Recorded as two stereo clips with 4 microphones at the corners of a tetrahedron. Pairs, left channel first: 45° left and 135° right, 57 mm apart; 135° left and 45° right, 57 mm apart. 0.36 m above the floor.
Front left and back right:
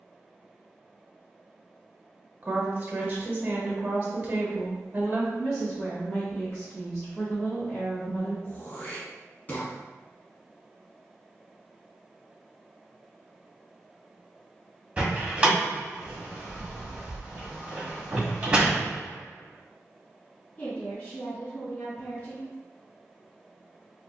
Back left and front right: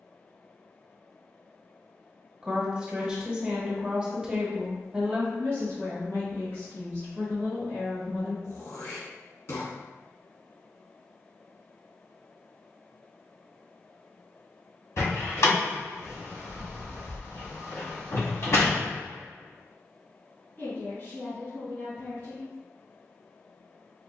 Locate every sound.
2.4 s a woman speaking: 110° right, 1.3 m
5.4 s a woman speaking: 120° left, 1.9 m
8.4 s throat clearing: 100° left, 1.1 m
15.0 s a door slam: 155° left, 1.4 m
20.6 s a woman speaking: 95° left, 2.0 m